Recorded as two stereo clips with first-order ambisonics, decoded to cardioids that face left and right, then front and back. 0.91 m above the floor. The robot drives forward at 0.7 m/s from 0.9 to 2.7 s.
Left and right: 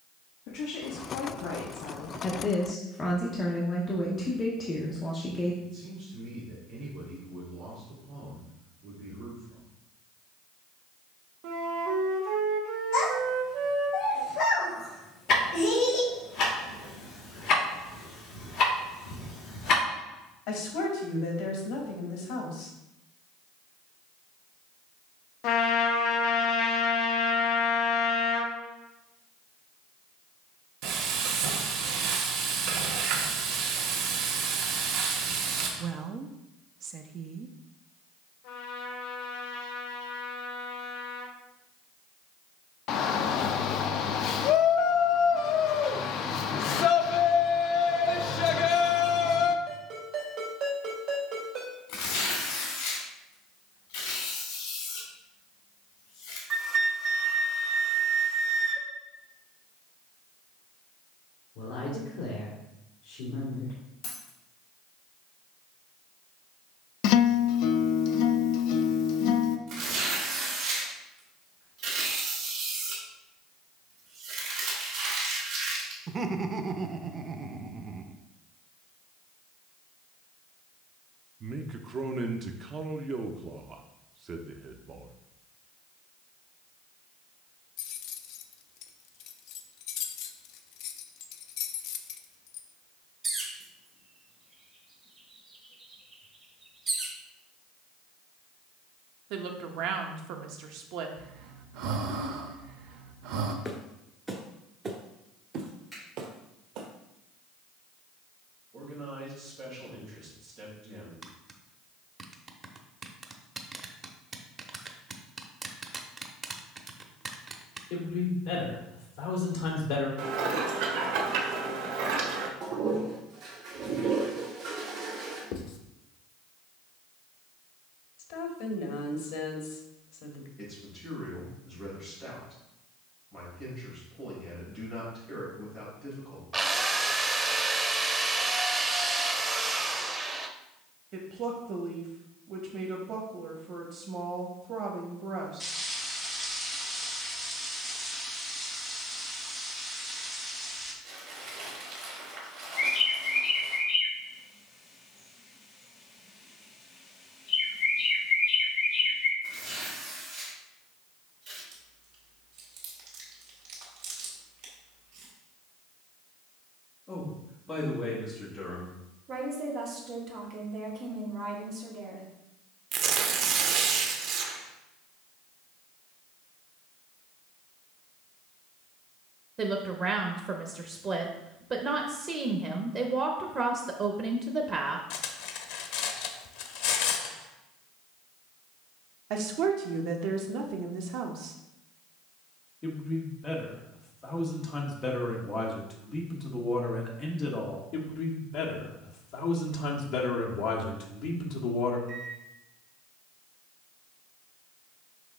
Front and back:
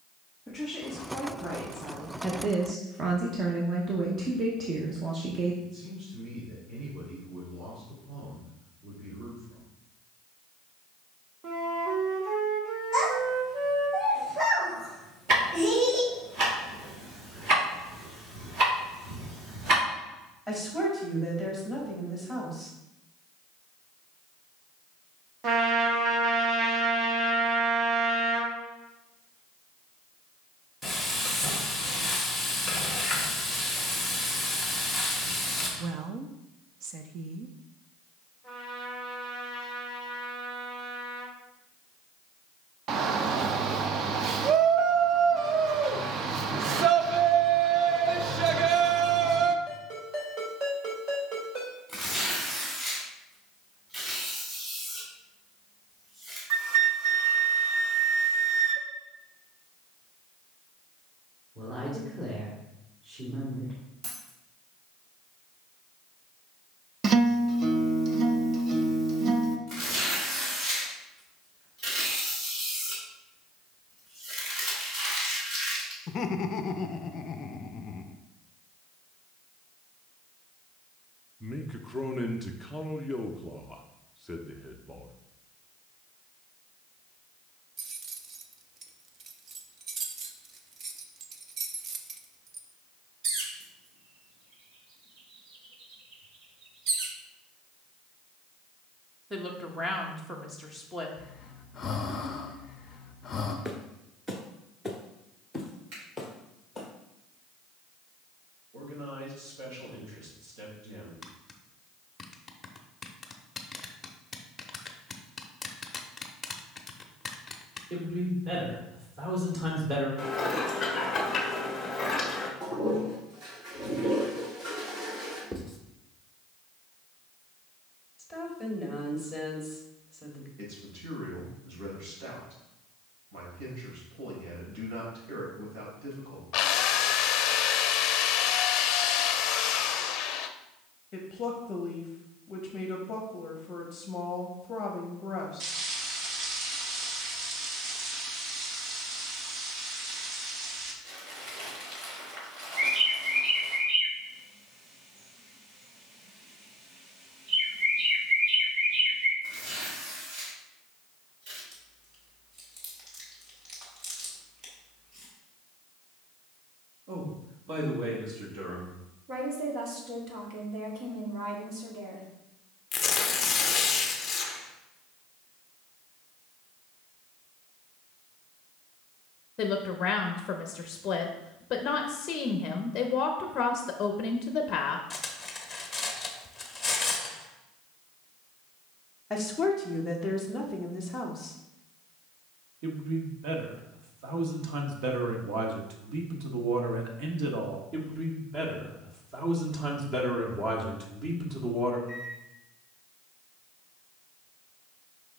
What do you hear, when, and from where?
0.5 s a woman speaking: 90° left, 1.5 m; by 2.1 s 120° left, 1.8 m
2.2 s a woman speaking: 100° left, 0.8 m; by 5.5 s 145° left, 0.9 m
5.6 s a man speaking: 125° right, 2.5 m
11.4 s a flute: 125° right, 1.1 m
12.9 s a child speaking: 125° left, 3.5 m
15.3 s ticking: 140° left, 3 m
20.5 s a woman speaking: 105° left, 2.5 m
25.4 s a trumpet: 125° left, 0.9 m
30.8 s frying: 100° right, 1.3 m
35.8 s a woman speaking: 140° right, 0.7 m
38.4 s a trumpet: 110° left, 1.7 m
42.9 s a shout: 130° left, 0.6 m
49.7 s a ringtone: 135° right, 3 m
51.9 s tearing paper: 105° left, 3.5 m
56.5 s a flute: 150° right, 0.6 m
61.5 s a woman speaking: 125° left, 2.5 m
64.0 s a dropped coin: 135° left, 3.5 m
67.0 s a guitar: 120° left, 0.5 m
69.7 s tearing paper: 130° right, 2.5 m
76.1 s laughter: 30° right, 0.5 m
81.4 s a man speaking: 85° right, 0.6 m
87.8 s keys jangling: 120° left, 0.6 m
93.2 s a bird: 160° right, 1.0 m
99.3 s a woman speaking: 95° right, 1.0 m
101.2 s breathing: 65° right, 0.8 m
103.7 s footsteps: 115° left, 0.9 m; by 106.9 s 90° right, 1.6 m
105.9 s a finger snap: 175° right, 3.5 m
108.7 s a man speaking: 155° right, 3 m
111.2 s tapping: 60° right, 0.6 m
117.9 s a man speaking: 120° left, 2.5 m
120.2 s dishes clattering: 80° right, 1.4 m
122.6 s a toilet flushing: 135° right, 2.5 m
125.5 s writing: 105° left, 0.9 m
128.2 s a woman speaking: 100° left, 1.5 m
130.6 s a man speaking: straight behind, 4 m
136.5 s a drill: 15° right, 0.5 m
141.1 s a woman speaking: 55° right, 1.0 m
145.6 s frying: straight behind, 1.2 m
151.0 s crumpling: 140° right, 3 m
152.8 s a bird: 140° left, 2 m
159.4 s tearing paper: 150° right, 3.5 m
161.7 s chewing: 120° right, 2 m
167.1 s a man speaking: 165° left, 2.0 m
169.3 s a woman speaking: 140° right, 1.9 m
172.9 s tearing paper: 65° right, 0.7 m
179.6 s a woman speaking: 40° right, 0.7 m
185.1 s cutlery clinking: 85° left, 0.8 m
189.3 s a woman speaking: 85° right, 0.8 m
192.8 s a man speaking: 165° left, 1.3 m
197.9 s a man speaking: 125° left, 1.5 m
202.1 s a microwave: 130° right, 2.5 m